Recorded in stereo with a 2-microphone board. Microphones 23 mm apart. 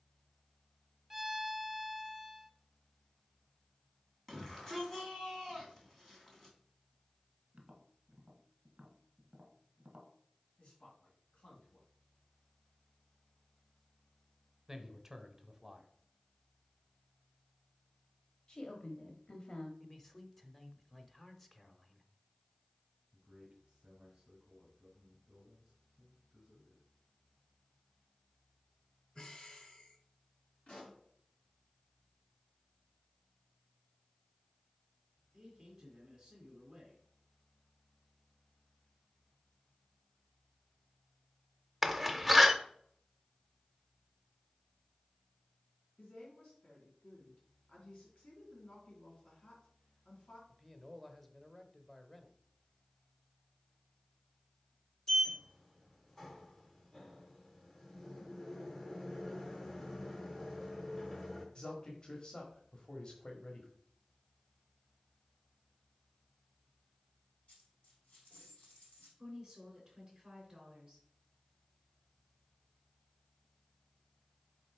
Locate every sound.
1.1 s a violin: 15° right (ahead or behind), 0.6 m
4.3 s a shout: 15° left (ahead or behind), 3 m
7.5 s tapping: 40° right (ahead or behind), 1.2 m
10.6 s a man speaking: 50° left (ahead or behind), 2.5 m
14.7 s a man speaking: 15° right (ahead or behind), 1.0 m
18.5 s a woman speaking: 45° left (ahead or behind), 1.1 m
19.8 s a man speaking: 15° left (ahead or behind), 0.9 m
23.1 s a man speaking: 25° right (ahead or behind), 3.5 m
29.1 s breathing: 35° left (ahead or behind), 1.1 m
30.7 s a pop: 60° left (ahead or behind), 3.5 m
35.3 s a man speaking: 5° right (ahead or behind), 2 m
41.8 s a door slam: centre (ahead or behind), 0.7 m
46.0 s a woman speaking: 65° left (ahead or behind), 3 m
50.5 s a man speaking: 15° left (ahead or behind), 1.0 m
55.1 s a sliding door: 25° left (ahead or behind), 1.5 m
61.5 s a man speaking: 40° left (ahead or behind), 1.2 m
67.5 s a dropped coin: 70° left (ahead or behind), 4.5 m
69.2 s a woman speaking: 15° right (ahead or behind), 3.5 m